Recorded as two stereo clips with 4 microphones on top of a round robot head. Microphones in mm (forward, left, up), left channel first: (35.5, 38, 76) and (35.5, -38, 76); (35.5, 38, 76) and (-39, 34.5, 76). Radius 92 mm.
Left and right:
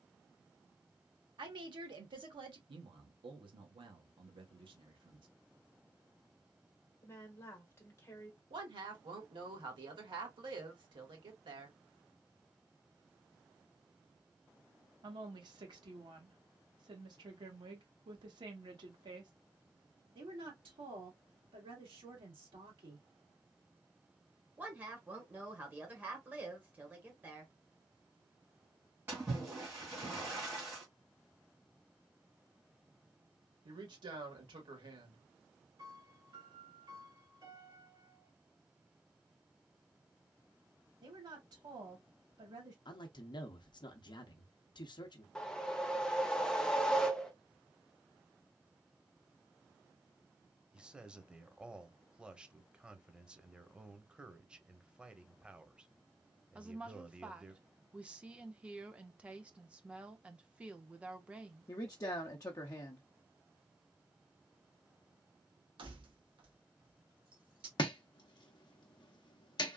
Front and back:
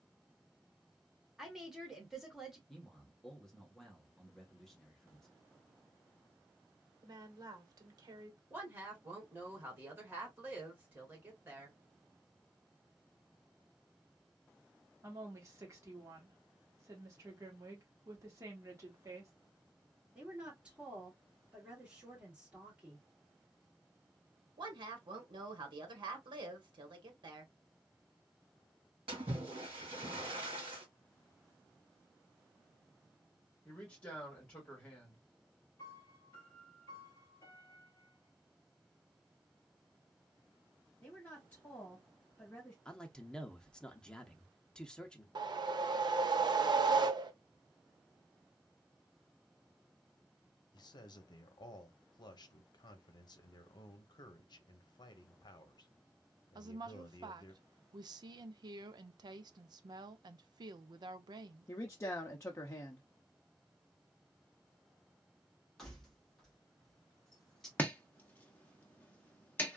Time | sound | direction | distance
1.4 | a woman speaking | 90° right | 1.3 m
2.7 | a man speaking | 85° right | 0.8 m
7.0 | a woman speaking | 150° left | 1.2 m
8.5 | a woman speaking | 110° right | 1.5 m
15.0 | a woman speaking | 120° right | 1.1 m
20.1 | a woman speaking | 100° right | 1.8 m
24.6 | a woman speaking | 160° right | 1.1 m
29.1 | a splash | 160° right | 1.6 m
33.6 | a man speaking | 75° right | 1.7 m
35.8 | a piano | 60° right | 1.9 m
41.0 | a woman speaking | 65° right | 1.6 m
42.9 | a man speaking | 80° left | 0.7 m
45.4 | a whoosh | 170° left | 0.6 m
50.7 | a man speaking | 15° right | 0.8 m
56.5 | a woman speaking | 165° right | 0.6 m
61.7 | a man speaking | 55° left | 0.6 m
65.8 | keys jangling | 85° right | 1.0 m
67.8 | chopping | 70° left | 0.7 m